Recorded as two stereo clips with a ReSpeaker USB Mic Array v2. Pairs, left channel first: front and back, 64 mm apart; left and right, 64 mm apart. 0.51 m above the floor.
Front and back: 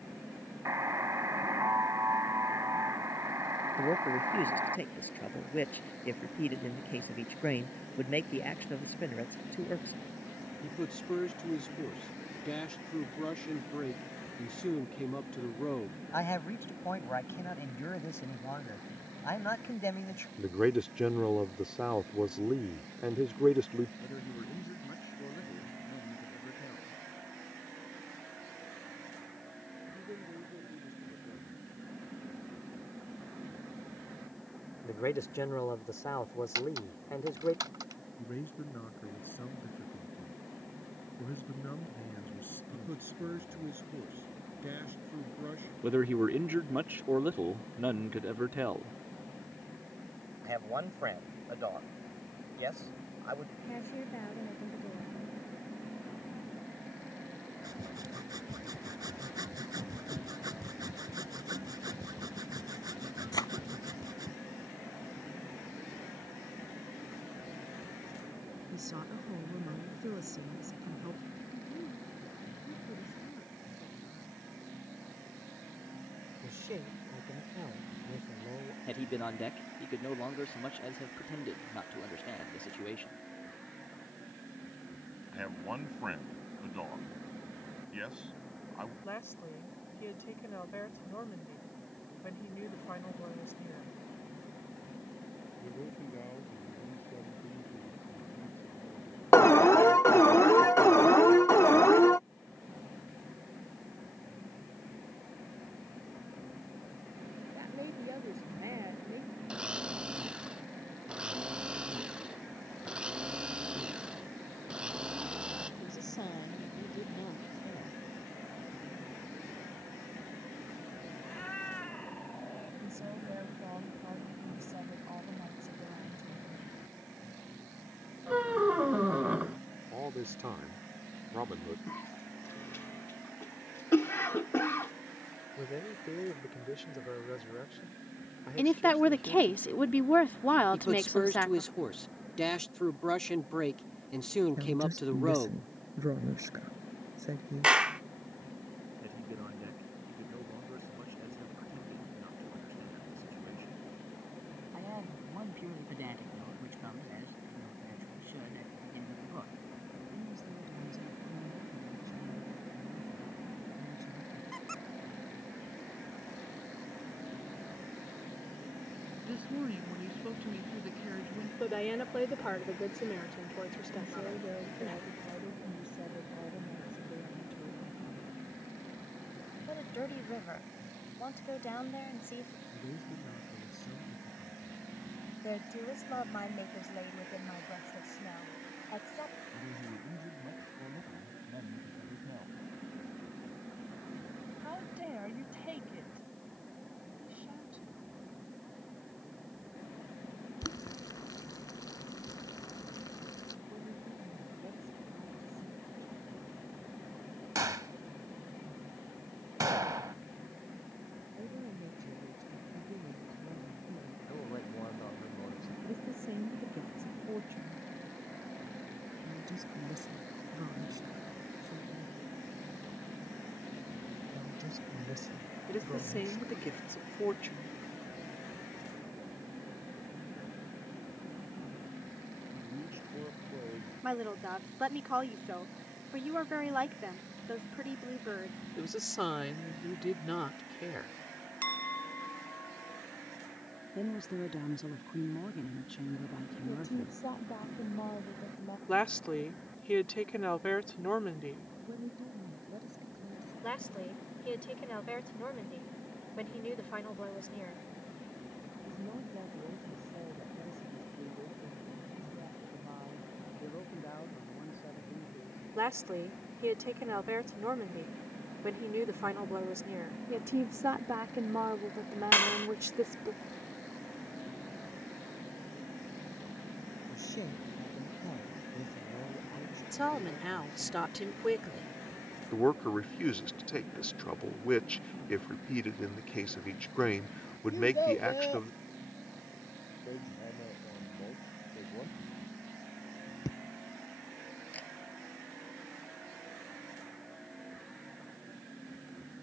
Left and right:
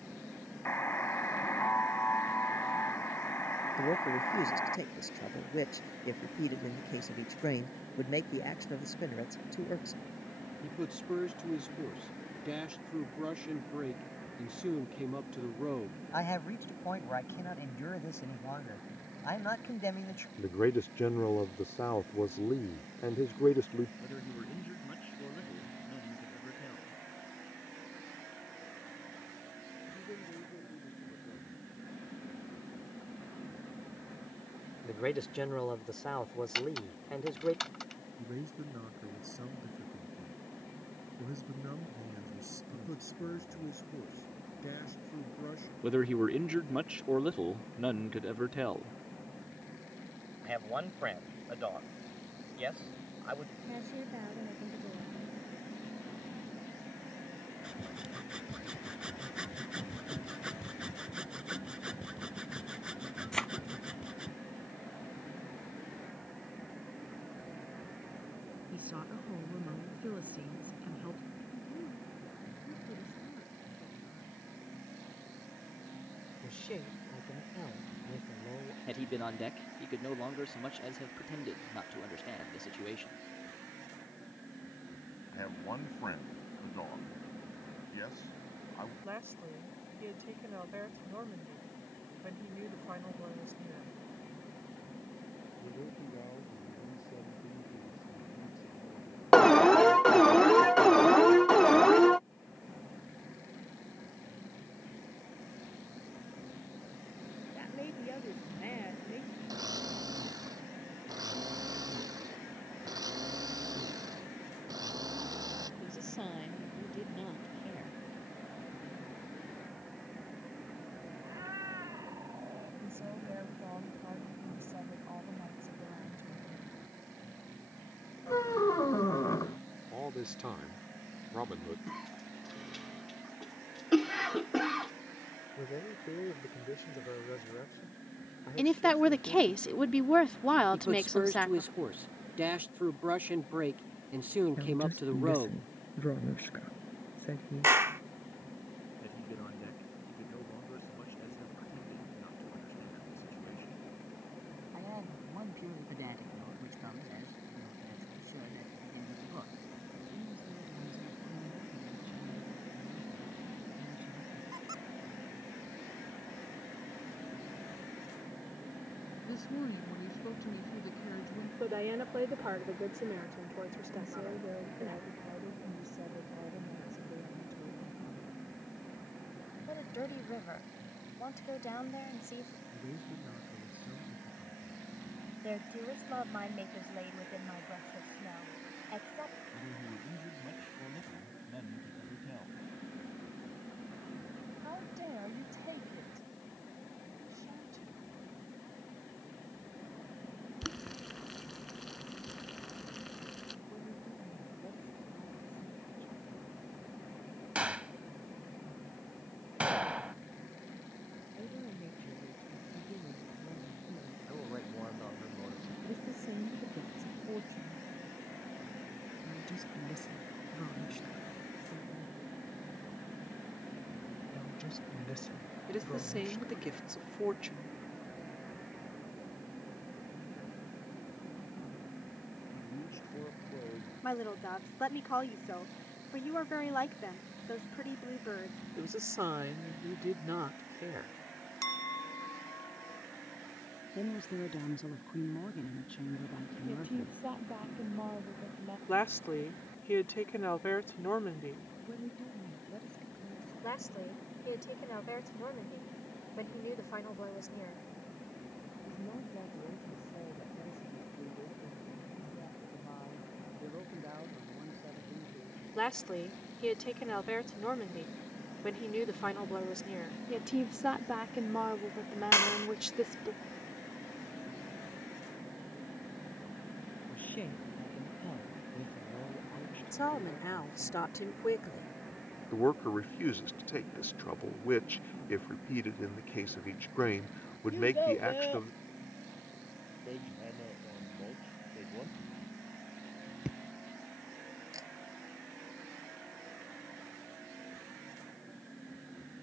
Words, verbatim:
The worker refuses to take this trouble, which, if repeated in the case of each grain, would make the action of the spinnerets too irksome. He put spurs to his horse, dashed through brush and brake, and soon came up to the road. I have reached a point where I cannot endure this any longer. I am not condemning the truth. The greatest general of the South was Lee, and his greatest lieutenant. Whether you were injured much or little, no one could ever tell. The greatest general of the South was Lee, and his great... He raised the knocker with some difficulty, for his benumbed hands were stiff. He put spurs to his horse, dashed through brush. Whether he were injured much or little, none could ever tell. I have one friend, a dog. Yes, I would... Cashier bowed and opened the door. He sought a home among the Philistines and hoped... You, you put us out, said John. Was shaped like an L with a low... Had he been on deck, he could no longer so much as have pretended not to understand the situation. I have one friend, a dog. Yes, I... Lastly, he had taken Albert to Normandy, when he knew the final blow was near. He loosened out and released seventeen feet in the deeps of Mobile. That made the others mad, and they... It was a sign that he did not care. And so therewithal departed and assembled all the knights of the Round Table. All this time, Robin Hood... With any theory of the conditions of our resurrection? And if that were the case, it would be worthwhile to make some sacrifice. He put spurs to his horse, dashed through brush and brake, and soon now came up to the road. Voronushka, said he. Had he been on deck, he could no longer so much as have pretended not to understand the situation. I add one purely pedantic note, which comes, as a note naturally should, at the beginning of the book. Was there a damsel of Cornwall who loved Chamber like Martha, Martin of Hesse? This morning, when you spoke to me through the carriage window... So Diana played the part of the Good Samaritan towards her stepmother. And so therewithal departed and assembled all the knights of the Round Table. What a dirty river. Want to go down there and see if... He raised the knocker with some difficulty. Their dearest love my makers laid within my breast of snow, except... Whether he were injured much or little, none could ever tell. How dare you take it? Who shot you? When we get home, let us be glad to see each other. Order and nature lives at the beginning, when he... I will write more about her mode of... It is the same with the gifts of fortune. Now just listen, Voronushka, said he. Now just listen. It is Voronushka. The same with the gifts of fortune. He reached for a probe. My little doves, let me call you so, for you are very like them, those pretty blue birds. It was a sign that he did not care. Then was there a damsel of Queen Morgan in a chamber by King Arthur. Yetive sat back and marveled at the message. Lastly, he had taken Albert to Normandy. When we do meet, let us be glad to... Lastly, he had taken Albert to Normandy, when he knew the final blow was near. It is no exaggeration to say that Hennessy was greeted with the enthusiastic homage of he opened out on the one-seventh increase. Lastly, he had taken Albert to Normandy, when he knew the final blow was near. Yetive sat back and marveled at the manner in which this blow was shaped like an L with a low arched... Solomon Owl stopped him quickly. The worker refuses to take this trouble, which, if repeated in the case of each grain, would you make the action that. of... Big hammer on mulch, big one.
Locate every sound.
0.7 s a buzzer: 140° left
3.8 s a man speaking: 60° left
10.6 s a man speaking: 50° right
16.1 s a man speaking: 45° left
20.4 s a man speaking: 105° left
24.0 s a man speaking: 20° left
29.9 s a man speaking: 145° left
34.8 s a man speaking: 10° left
36.5 s typing on a keyboard: 170° left
38.2 s a man speaking: 60° right
42.7 s a man speaking: 125° left
45.8 s a man speaking: 155° right
50.4 s a man speaking: 160° right
53.6 s a woman speaking: 50° right
57.6 s sawing: 170° right
63.3 s a thud: 10° left
68.7 s a woman speaking: 160° right
71.4 s a woman speaking: 40° left
76.4 s a man speaking: 155° left
78.9 s a man speaking: 20° left
85.3 s a man speaking: 105° left
89.0 s a woman speaking: 45° right
95.6 s a man speaking: 60° left
99.3 s an alarm: 10° left
107.5 s a woman speaking: 145° left
109.5 s a blender: 105° right
115.8 s a woman speaking: 10° left
121.2 s a cat meowing: 70° right
122.8 s a woman speaking: 140° right
128.3 s a squeak: 110° left
129.9 s a man speaking: 160° right
131.9 s a cough: 5° right
135.6 s a man speaking: 85° left
138.6 s a woman speaking: 30° left
140.7 s a man speaking: 75° right
144.6 s a woman speaking: 145° left
147.6 s a clap: 115° right
149.0 s a man speaking: 135° left
154.7 s a man speaking: 130° right
160.1 s a woman speaking: 160° right
164.5 s a squeak: 85° right
169.2 s a woman speaking: 110° left
171.6 s a woman speaking: 80° right
174.0 s a woman speaking: 105° right
179.7 s a woman speaking: 50° left
182.7 s a man speaking: 25° right
185.4 s a woman speaking: 30° right
189.5 s a man speaking: straight behind
194.6 s a woman speaking: 115° right
200.6 s boiling: straight ahead
203.7 s a woman speaking: 150° left
207.6 s a gunshot: 160° right
211.3 s a woman speaking: 155° left
214.3 s a man speaking: straight ahead
215.8 s a woman speaking: 130° right
219.2 s a woman speaking: 170° left
224.3 s a woman speaking: 165° left
225.7 s a woman speaking: 25° right
232.5 s a man speaking: 130° left
234.0 s a woman speaking: 125° left
238.8 s a woman speaking: 95° right
241.6 s a clink: 60° left
243.9 s a woman speaking: 65° left
246.7 s a woman speaking: 25° right
248.9 s a woman speaking: 65° left
251.8 s a woman speaking: 165° left
253.6 s a woman speaking: 65° left
258.8 s a woman speaking: 140° left
263.6 s a man speaking: 45° right
265.8 s a woman speaking: 165° left
270.3 s a woman speaking: 170° right
272.3 s a clap: 50° left
277.1 s a man speaking: 25° left
279.9 s a woman speaking: 95° left
282.5 s a man speaking: 60° left
287.7 s a child speaking: 35° left
290.1 s hammering: 15° right
294.7 s a camera shutter: 65° right